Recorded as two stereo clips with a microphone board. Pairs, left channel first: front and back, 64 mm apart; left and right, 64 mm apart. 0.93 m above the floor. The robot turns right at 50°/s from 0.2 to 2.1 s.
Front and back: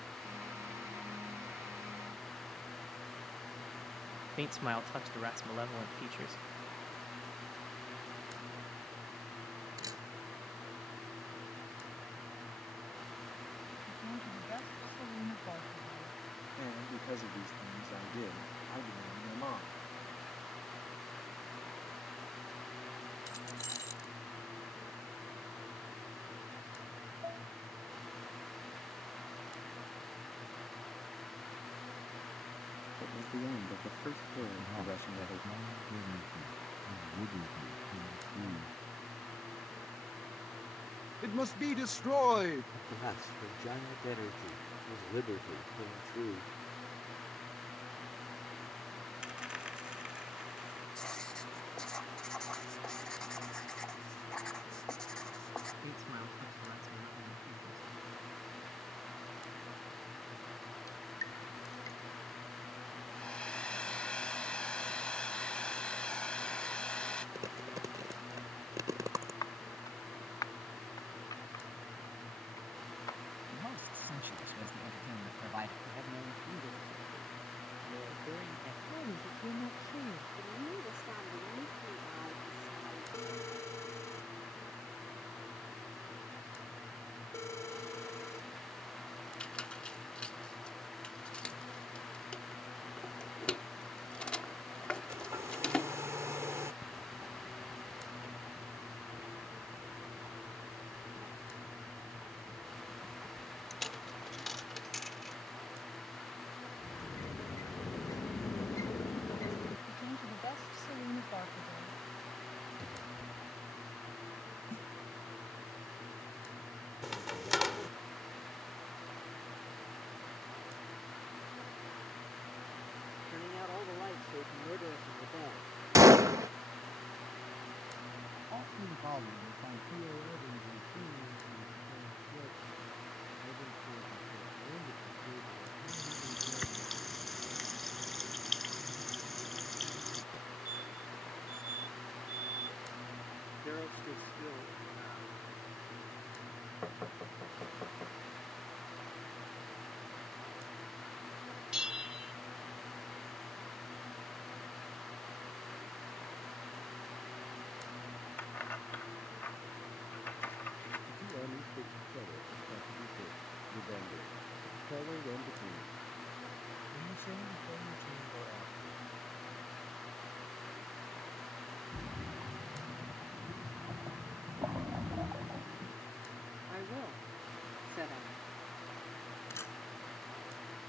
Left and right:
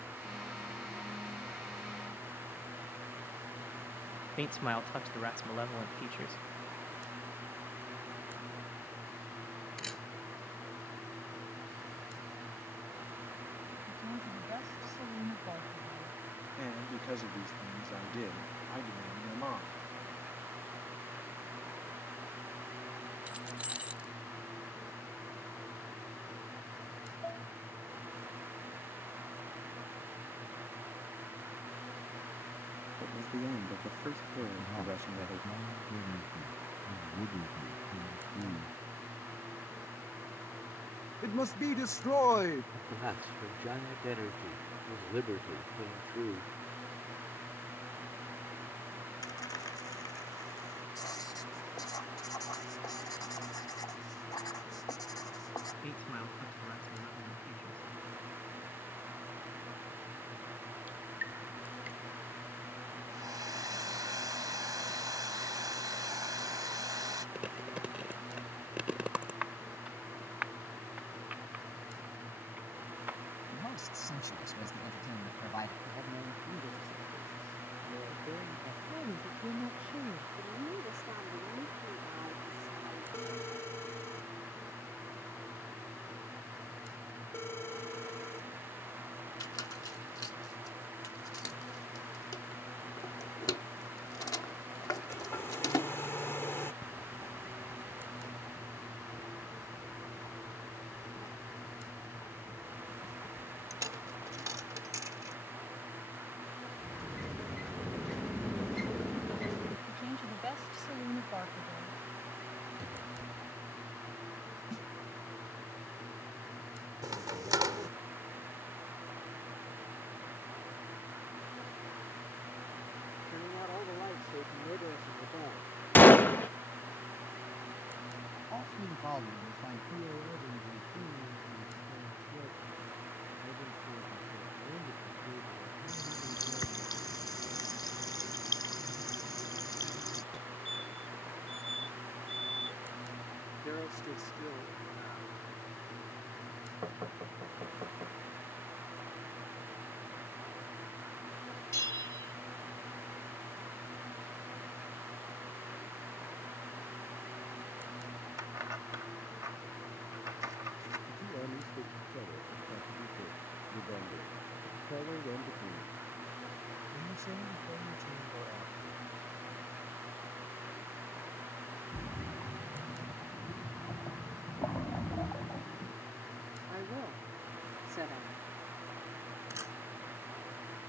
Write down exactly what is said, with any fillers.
Faint smile tucks the rat's malevolent features. And because of these things I did, I demanded my mom. It was the end of the first period of the Russian Revolution. It must be destroyed! Alas, for giant energy, whose liberty came true. Faint smile tucks the rat's malevolent features. Most sensuous was the entertainment provided. I have known hundreds of such cases, and they are occurring at... Tell me that you're not sure. Then you will stand meekly by and smile. To the best saloon of Barkerville. Turning out all the lights so you can murder us in your bed. All through the volume, you find P A Irving's routine to compare sports. Irving scores and sports are industry favorite. Darrow stood still in the path. The two armies faced each other at Kotzebue Bridge near Vanbury. A parallel ran between them. Are you saying before your team or after? I will, said I.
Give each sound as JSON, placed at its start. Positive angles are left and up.
{"t": 4.4, "sound": "a man speaking", "azimuth_deg": 115}
{"t": 9.8, "sound": "a camera shutter", "azimuth_deg": 175}
{"t": 13.9, "sound": "a woman speaking", "azimuth_deg": -60}
{"t": 16.6, "sound": "a man speaking", "azimuth_deg": 15}
{"t": 23.3, "sound": "keys jangling", "azimuth_deg": -20}
{"t": 27.2, "sound": "dishes clattering", "azimuth_deg": 150}
{"t": 33.0, "sound": "a man speaking", "azimuth_deg": -45}
{"t": 34.4, "sound": "a man speaking", "azimuth_deg": 135}
{"t": 41.2, "sound": "a man speaking", "azimuth_deg": 85}
{"t": 42.7, "sound": "a man speaking", "azimuth_deg": -30}
{"t": 49.2, "sound": "a dropped coin", "azimuth_deg": 105}
{"t": 51.0, "sound": "writing", "azimuth_deg": 80}
{"t": 55.8, "sound": "a man speaking", "azimuth_deg": 160}
{"t": 60.9, "sound": "dripping", "azimuth_deg": -25}
{"t": 63.1, "sound": "a hair dryer", "azimuth_deg": -75}
{"t": 67.3, "sound": "chewing", "azimuth_deg": -160}
{"t": 69.4, "sound": "footsteps", "azimuth_deg": -15}
{"t": 73.5, "sound": "a man speaking", "azimuth_deg": 120}
{"t": 75.8, "sound": "a man speaking", "azimuth_deg": -115}
{"t": 78.9, "sound": "a woman speaking", "azimuth_deg": -15}
{"t": 80.4, "sound": "a woman speaking", "azimuth_deg": -105}
{"t": 83.1, "sound": "a phone ringing", "azimuth_deg": 40}
{"t": 89.4, "sound": "a squeak", "azimuth_deg": 75}
{"t": 95.1, "sound": "a hair dryer", "azimuth_deg": 140}
{"t": 96.8, "sound": "ticking", "azimuth_deg": 125}
{"t": 103.7, "sound": "a dropped coin", "azimuth_deg": -85}
{"t": 106.8, "sound": "a sliding door", "azimuth_deg": 5}
{"t": 109.9, "sound": "a woman speaking", "azimuth_deg": -5}
{"t": 112.8, "sound": "a cupboard door", "azimuth_deg": -80}
{"t": 114.7, "sound": "a snare drum", "azimuth_deg": -10}
{"t": 117.0, "sound": "a crack", "azimuth_deg": -90}
{"t": 123.3, "sound": "a man speaking", "azimuth_deg": 80}
{"t": 126.0, "sound": "a gunshot", "azimuth_deg": 150}
{"t": 128.5, "sound": "a man speaking", "azimuth_deg": 175}
{"t": 129.9, "sound": "a man speaking", "azimuth_deg": -75}
{"t": 135.9, "sound": "a running tap", "azimuth_deg": 90}
{"t": 140.3, "sound": "a fire alarm", "azimuth_deg": 5}
{"t": 143.6, "sound": "a man speaking", "azimuth_deg": 60}
{"t": 146.8, "sound": "knocking", "azimuth_deg": -90}
{"t": 151.7, "sound": "a bell", "azimuth_deg": 105}
{"t": 158.4, "sound": "keys jangling", "azimuth_deg": -60}
{"t": 161.1, "sound": "a man speaking", "azimuth_deg": 80}
{"t": 166.9, "sound": "a man speaking", "azimuth_deg": -50}
{"t": 171.9, "sound": "a splash", "azimuth_deg": 135}
{"t": 176.7, "sound": "a woman speaking", "azimuth_deg": -115}
{"t": 179.5, "sound": "a camera shutter", "azimuth_deg": -45}